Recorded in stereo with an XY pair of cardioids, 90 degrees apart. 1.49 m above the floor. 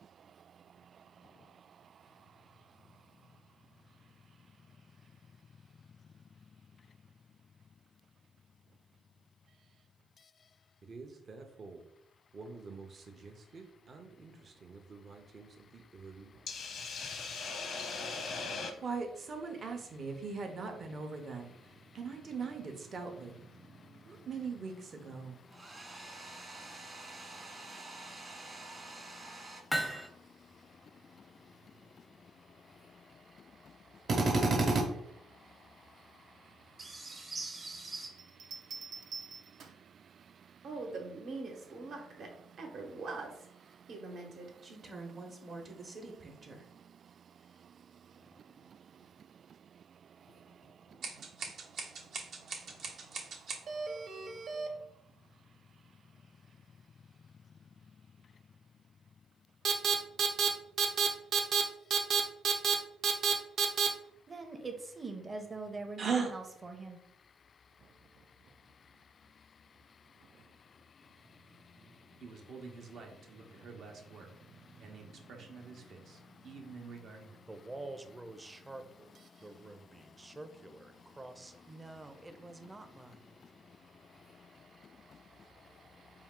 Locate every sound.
10.8 s a man speaking: 45° right, 0.7 m
16.5 s a hiss: 70° left, 0.6 m
18.8 s a woman speaking: 45° right, 0.8 m
25.5 s a hair dryer: 20° right, 1.0 m
29.7 s hammering: 5° left, 0.5 m
34.1 s a drill: 55° right, 1.2 m
36.8 s a bird: 30° right, 1.2 m
38.2 s a bell: 70° right, 0.6 m
40.6 s a woman speaking: 65° right, 1.1 m
44.6 s a woman speaking: 45° right, 1.0 m
51.0 s scissors: 70° right, 1.0 m
53.7 s a doorbell: 50° right, 0.9 m
59.6 s an alarm: 55° right, 0.7 m
64.3 s a woman speaking: 25° right, 0.7 m
66.0 s a gasp: 50° right, 0.8 m
72.2 s a man speaking: 65° right, 0.9 m
77.5 s a man speaking: 15° right, 0.5 m
81.7 s a woman speaking: 15° right, 0.5 m